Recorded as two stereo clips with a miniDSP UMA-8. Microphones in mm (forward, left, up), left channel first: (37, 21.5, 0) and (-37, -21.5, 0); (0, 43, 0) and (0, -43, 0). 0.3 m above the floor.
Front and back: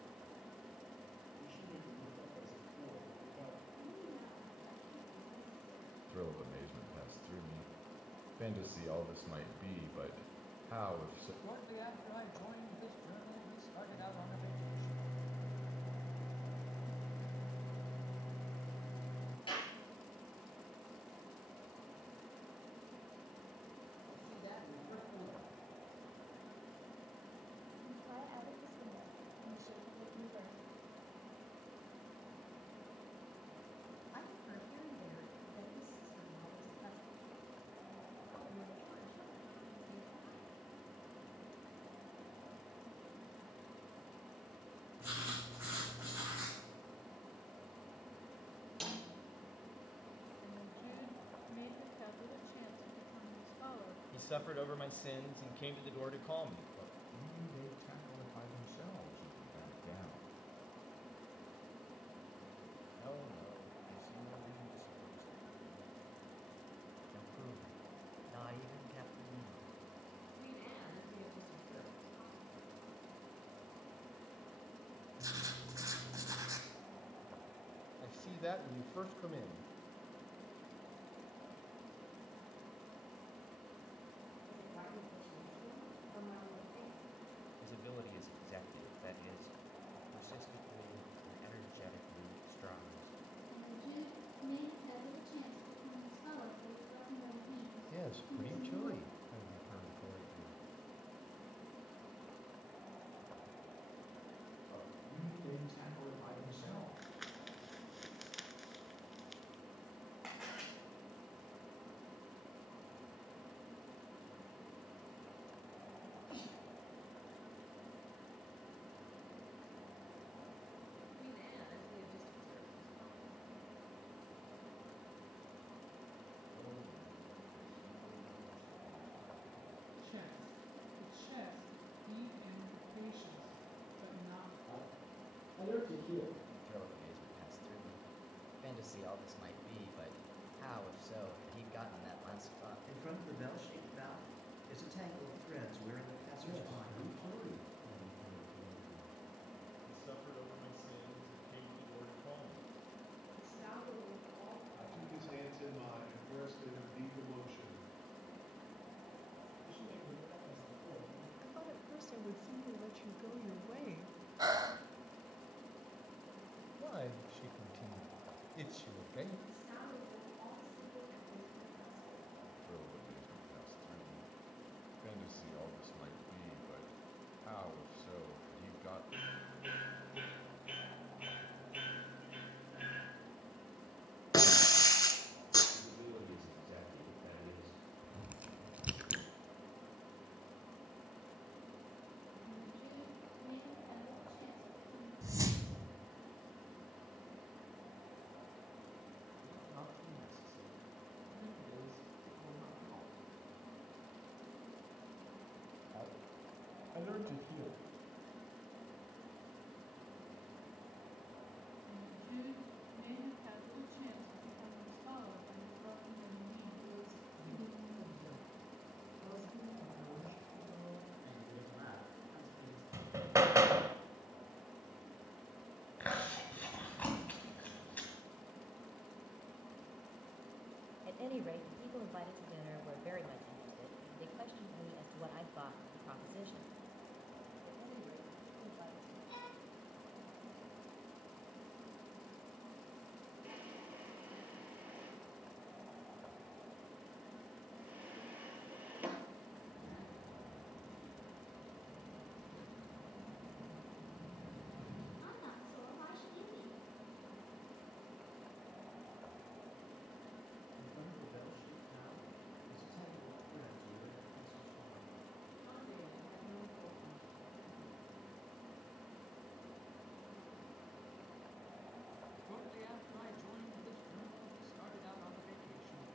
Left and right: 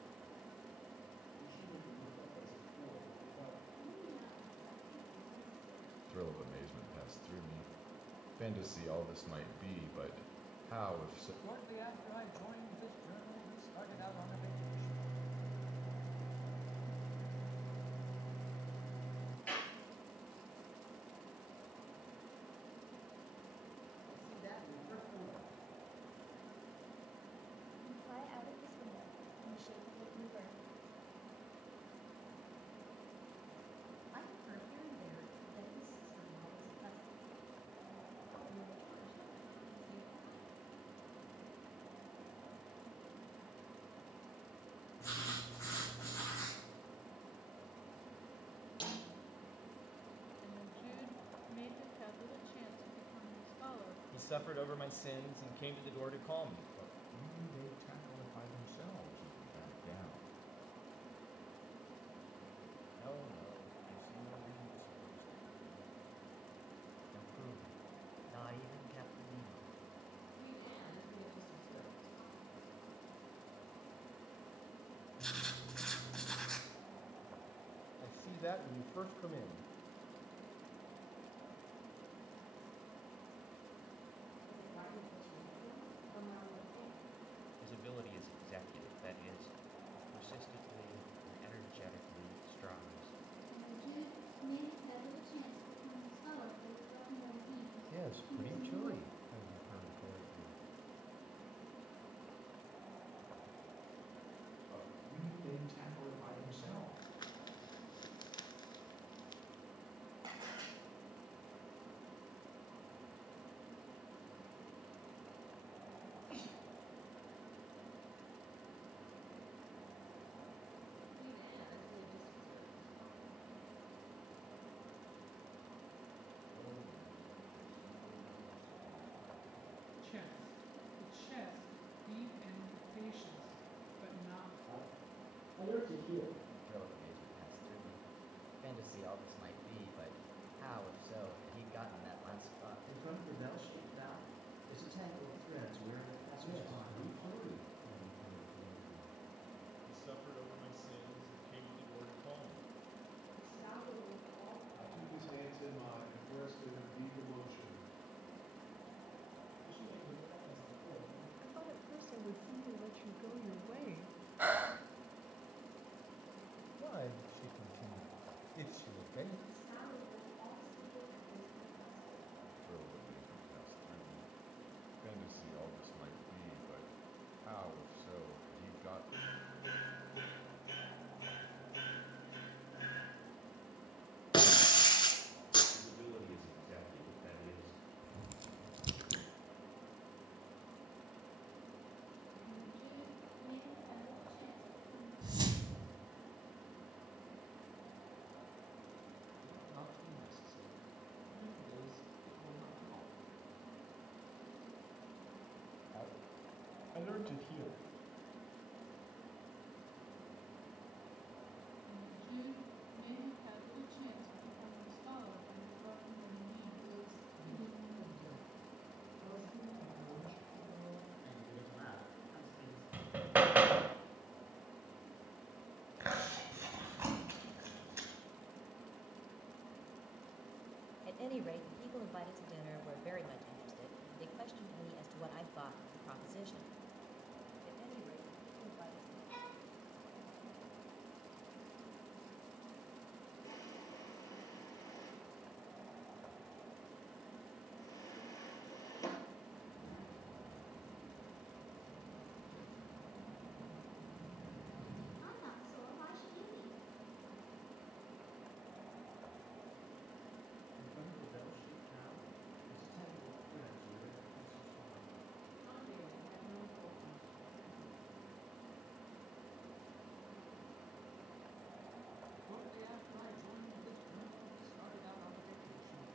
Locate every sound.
1.4 s a man speaking: 125° left, 6 m
3.7 s a woman speaking: 40° right, 9 m
6.1 s a man speaking: 150° right, 1.1 m
11.4 s a man speaking: 55° left, 1.4 m
13.9 s a microwave: 70° left, 0.9 m
19.5 s a clap: 20° left, 6 m
24.1 s a man speaking: 30° left, 4 m
27.8 s a woman speaking: 175° right, 1.3 m
34.1 s a woman speaking: 30° right, 1.8 m
38.3 s a woman speaking: 95° left, 4 m
45.0 s writing: 145° left, 5 m
48.8 s a snare drum: 110° left, 5.5 m
50.4 s a woman speaking: 40° left, 1.0 m
54.1 s a man speaking: 75° left, 0.9 m
56.8 s a man speaking: 60° left, 1.0 m
63.0 s a man speaking: 50° left, 1.0 m
67.1 s a man speaking: 150° left, 1.0 m
70.4 s a woman speaking: 100° left, 3.5 m
75.2 s writing: 170° left, 1.4 m
78.0 s a man speaking: 105° left, 0.9 m
84.5 s a woman speaking: 100° left, 7 m
87.6 s a man speaking: 30° left, 1.0 m
93.5 s a woman speaking: 70° left, 6 m
97.9 s a man speaking: 35° right, 1.2 m
104.7 s a man speaking: 5° right, 10 m
107.0 s crumpling: 120° left, 0.5 m
110.2 s a camera shutter: 65° right, 7 m
116.0 s a sneeze: 15° left, 3.5 m
121.2 s a woman speaking: 55° right, 4.5 m
126.5 s a man speaking: 75° left, 7 m
130.0 s a woman speaking: straight behind, 4.5 m
134.7 s a man speaking: 40° right, 6 m
136.7 s a man speaking: 65° right, 1.2 m
142.9 s a man speaking: 65° right, 4 m
146.4 s a man speaking: 115° left, 4.5 m
149.9 s a man speaking: straight ahead, 1.5 m
153.4 s a woman speaking: 120° left, 4 m
154.7 s a man speaking: 120° left, 6 m
159.6 s a man speaking: 75° right, 6.5 m
161.4 s a woman speaking: 80° right, 0.9 m
164.4 s breathing: 150° right, 0.6 m
166.8 s a man speaking: 110° left, 1.1 m
169.5 s a woman speaking: 125° left, 5 m
172.6 s a man speaking: 35° right, 1.1 m
179.1 s hammering: 135° left, 2.5 m
184.3 s breaking glass: 70° left, 1.1 m
185.7 s a man speaking: 170° right, 4 m
188.0 s a crack: 75° right, 0.5 m
192.4 s a woman speaking: 65° left, 6.5 m
195.2 s a whoosh: 110° right, 1.1 m
199.4 s a man speaking: 100° right, 1.9 m
205.9 s a man speaking: 165° left, 1.6 m
211.9 s a woman speaking: 100° right, 2.5 m
216.7 s a woman speaking: 95° right, 3 m
221.2 s a man speaking: 165° left, 3.5 m
222.9 s hammering: 145° right, 0.9 m
226.0 s chewing: 40° right, 2.5 m
231.1 s a woman speaking: 170° left, 1.0 m
237.6 s a woman speaking: 165° right, 1.9 m
239.3 s a violin: 20° left, 4 m
243.4 s a drawer: 140° left, 2.5 m
249.6 s a child speaking: 120° left, 6 m
255.2 s a woman speaking: 50° left, 3.5 m
260.8 s a man speaking: 30° left, 5.5 m
265.6 s a woman speaking: 25° right, 9 m
272.5 s a man speaking: 60° right, 2 m